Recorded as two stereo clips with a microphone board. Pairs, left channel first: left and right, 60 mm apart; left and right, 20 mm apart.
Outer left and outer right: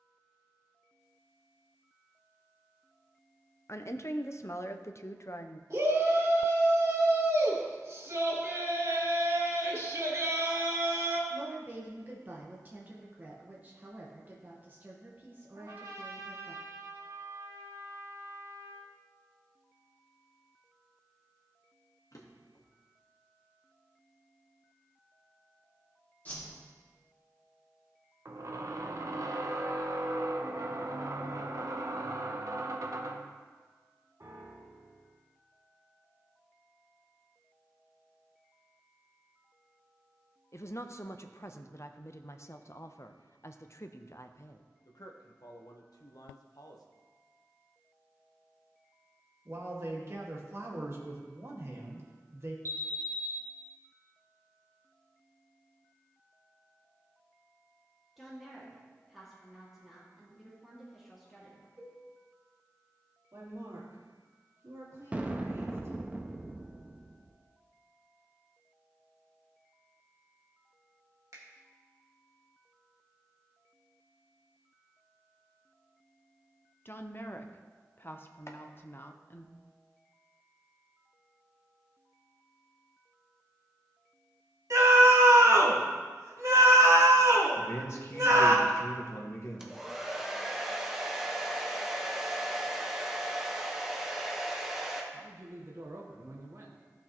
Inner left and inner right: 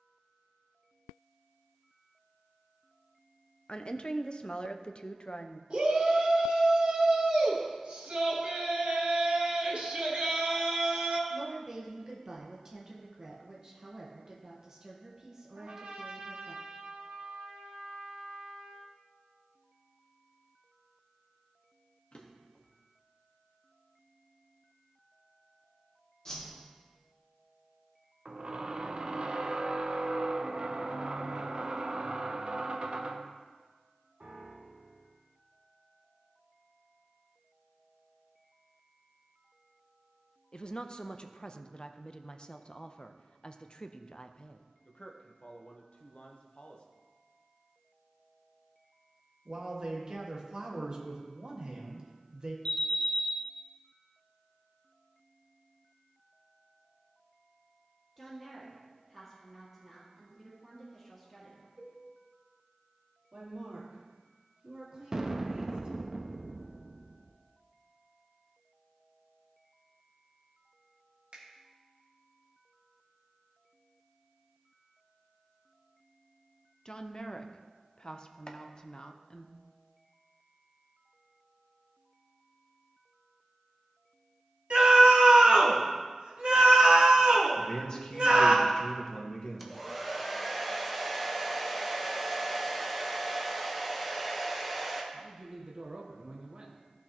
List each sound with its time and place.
3.7 s a woman speaking: 50° left (ahead or behind), 0.6 m
5.7 s a shout: 60° right (ahead or behind), 3 m
11.3 s a woman speaking: 30° right (ahead or behind), 1.2 m
15.6 s a trumpet: 70° right (ahead or behind), 1.6 m
22.1 s a drawer: 70° left (ahead or behind), 1.3 m
26.2 s a whoosh: 25° left (ahead or behind), 2.5 m
28.2 s a squeak: 60° right (ahead or behind), 0.7 m
34.2 s a piano: 60° right (ahead or behind), 3 m
40.5 s a woman speaking: 50° left (ahead or behind), 0.6 m
44.9 s a man speaking: 85° left, 1.0 m
49.5 s a man speaking: 45° right (ahead or behind), 1.7 m
52.6 s an alarm: 45° left (ahead or behind), 1.4 m
58.2 s a woman speaking: centre (ahead or behind), 2 m
61.8 s a cowbell: 35° right (ahead or behind), 2.5 m
63.3 s a woman speaking: 50° right (ahead or behind), 3.5 m
65.1 s an explosion: 25° right (ahead or behind), 0.7 m
71.3 s a finger snap: 70° right (ahead or behind), 1.8 m
76.8 s a woman speaking: 40° left (ahead or behind), 0.7 m
78.5 s chopping: 45° left (ahead or behind), 0.7 m
84.7 s a scream: 70° right (ahead or behind), 3.5 m
87.6 s a man speaking: 50° left (ahead or behind), 1.4 m
89.6 s a hair dryer: 5° right (ahead or behind), 1.0 m
95.1 s a man speaking: 55° right (ahead or behind), 1.0 m